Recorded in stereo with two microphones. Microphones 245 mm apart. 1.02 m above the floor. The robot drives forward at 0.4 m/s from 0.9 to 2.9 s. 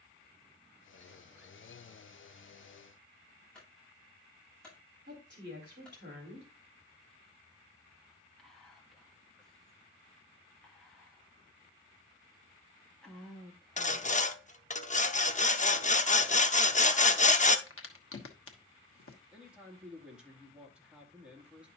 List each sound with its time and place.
3.5 s a clunk: 5° left (ahead or behind), 7 m
5.1 s a woman speaking: 50° right (ahead or behind), 3.5 m
8.4 s whispering: centre (ahead or behind), 2 m
13.8 s sawing: 30° left (ahead or behind), 0.7 m
17.7 s a crack: 60° left (ahead or behind), 1.2 m
19.3 s a man speaking: 5° right (ahead or behind), 2 m